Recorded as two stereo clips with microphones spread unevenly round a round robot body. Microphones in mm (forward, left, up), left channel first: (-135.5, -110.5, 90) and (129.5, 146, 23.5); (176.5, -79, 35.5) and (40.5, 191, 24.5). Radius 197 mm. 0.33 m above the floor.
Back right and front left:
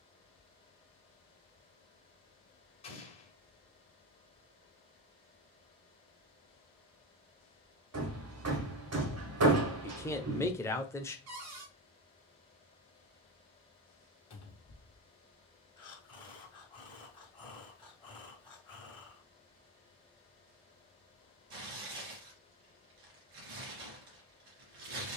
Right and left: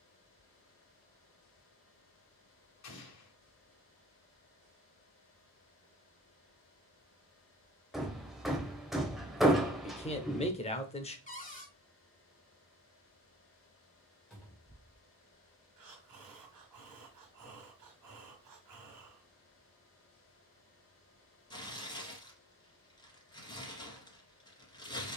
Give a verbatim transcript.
Can't make it out, then sh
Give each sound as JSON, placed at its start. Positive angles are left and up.
{"t": 2.8, "sound": "an explosion", "azimuth_deg": -55, "distance_m": 1.4}
{"t": 7.9, "sound": "hammering", "azimuth_deg": 30, "distance_m": 1.3}
{"t": 9.8, "sound": "a man speaking", "azimuth_deg": -35, "distance_m": 0.9}
{"t": 11.3, "sound": "a cupboard door", "azimuth_deg": 0, "distance_m": 1.7}
{"t": 14.3, "sound": "a cupboard door", "azimuth_deg": -155, "distance_m": 1.7}
{"t": 15.8, "sound": "breathing", "azimuth_deg": 140, "distance_m": 2.0}
{"t": 21.5, "sound": "tearing paper", "azimuth_deg": 15, "distance_m": 2.0}